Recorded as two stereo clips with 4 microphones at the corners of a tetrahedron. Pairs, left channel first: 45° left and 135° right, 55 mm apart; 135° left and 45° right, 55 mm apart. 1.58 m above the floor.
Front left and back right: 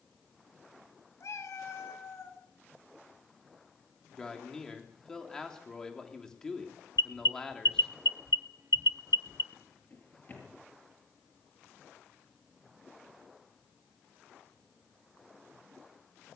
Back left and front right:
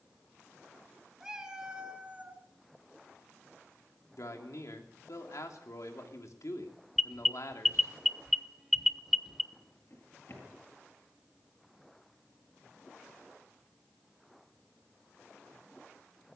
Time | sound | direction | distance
1.2 | a cat meowing | 35° left | 2.5 m
4.2 | a man speaking | 125° left | 3 m
7.0 | an alarm | 130° right | 0.5 m
9.5 | a drawer | 95° left | 8 m